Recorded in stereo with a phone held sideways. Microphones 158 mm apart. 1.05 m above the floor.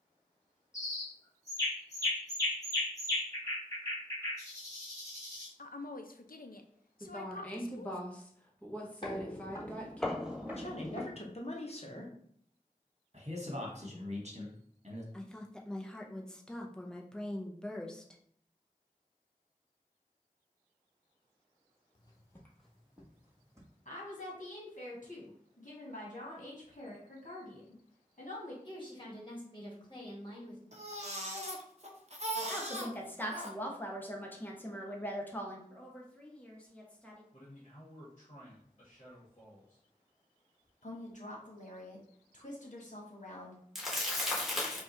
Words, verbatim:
I'm always forgetting it. The So I bar promised ain't a school. boss, but what said if I'd got killed? Charlie never took the money, sir. A hiss of oxygen reached him, and the I thought that my heart would stop or my brain burst. I was at the inn fair too, given by John H. Parrott, her guardian. And only here she found a nest made of clay and lined with... I also think that stocks and wallflowers are much handsomer when rather tall, and for over three years he had studied. But in the hour of triumph, a shadow falls. Ponya dropped the lariat, twisted herself around,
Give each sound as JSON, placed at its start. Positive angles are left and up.
{"t": 0.7, "sound": "a bird", "side_deg": 25, "distance_m": 1.8}
{"t": 5.6, "sound": "a woman speaking", "side_deg": 75, "distance_m": 0.5}
{"t": 7.0, "sound": "a woman speaking", "side_deg": 10, "distance_m": 1.0}
{"t": 9.0, "sound": "footsteps", "side_deg": 35, "distance_m": 1.2}
{"t": 10.6, "sound": "a woman speaking", "side_deg": 45, "distance_m": 0.9}
{"t": 13.1, "sound": "a man speaking", "side_deg": -45, "distance_m": 1.2}
{"t": 15.1, "sound": "a woman speaking", "side_deg": 5, "distance_m": 0.6}
{"t": 21.9, "sound": "footsteps", "side_deg": 30, "distance_m": 1.2}
{"t": 23.9, "sound": "a woman speaking", "side_deg": 50, "distance_m": 1.3}
{"t": 28.6, "sound": "a woman speaking", "side_deg": 30, "distance_m": 1.5}
{"t": 30.7, "sound": "a baby crying", "side_deg": -45, "distance_m": 0.7}
{"t": 32.5, "sound": "a woman speaking", "side_deg": 10, "distance_m": 0.7}
{"t": 35.7, "sound": "a woman speaking", "side_deg": 10, "distance_m": 1.1}
{"t": 37.3, "sound": "a man speaking", "side_deg": 35, "distance_m": 1.4}
{"t": 40.8, "sound": "a woman speaking", "side_deg": 55, "distance_m": 1.1}
{"t": 43.8, "sound": "crumpling", "side_deg": 0, "distance_m": 1.1}